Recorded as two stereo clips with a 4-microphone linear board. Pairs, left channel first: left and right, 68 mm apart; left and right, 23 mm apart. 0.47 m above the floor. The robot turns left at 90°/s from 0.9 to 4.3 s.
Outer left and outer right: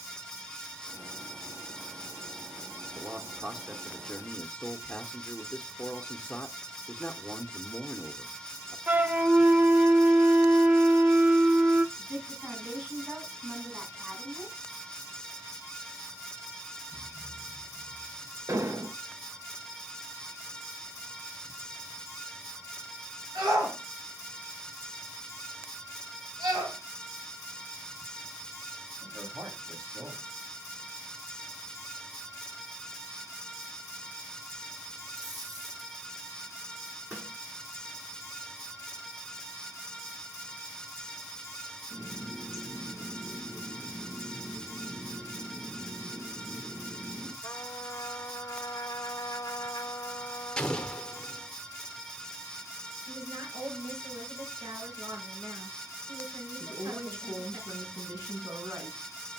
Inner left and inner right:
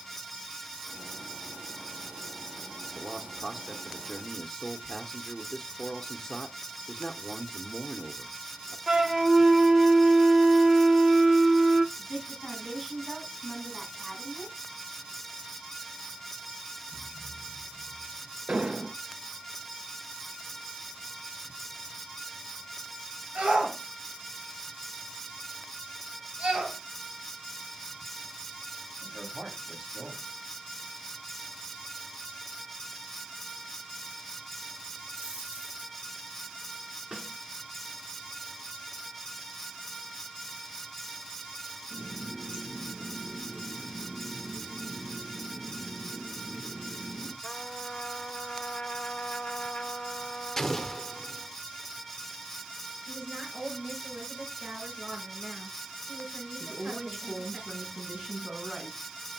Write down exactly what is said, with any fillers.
The lost prospect of a journey and sole passenger with this quarrelsome sot was not one to mourn over. Dig the foundations out from under that cabin here? Her heart was full. He is not old Miss Elizabeth Gower's laundry now. He was her niece. The orange forms when the conditions are right.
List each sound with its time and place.
3.0 s a man speaking: 85° right, 0.9 m; by 8.8 s 150° left, 0.9 m
8.9 s a flute: 20° right (ahead or behind), 0.6 m
11.9 s a woman speaking: 20° right (ahead or behind), 4 m
16.9 s a thud: 75° right (ahead or behind), 4 m
18.5 s an explosion: 45° right (ahead or behind), 1.0 m
23.4 s a shout: 75° right (ahead or behind), 6.5 m
29.0 s a man speaking: 50° right (ahead or behind), 3.5 m
35.2 s a dropped coin: 70° right (ahead or behind), 7 m
37.1 s a snare drum: 45° right (ahead or behind), 6 m
41.9 s a running tap: 80° right, 5.5 m
47.4 s a trumpet: 60° left (ahead or behind), 0.8 m
50.6 s an explosion: 15° left (ahead or behind), 0.9 m
53.1 s a woman speaking: 75° right (ahead or behind), 6.5 m
56.6 s a woman speaking: 75° right (ahead or behind), 4 m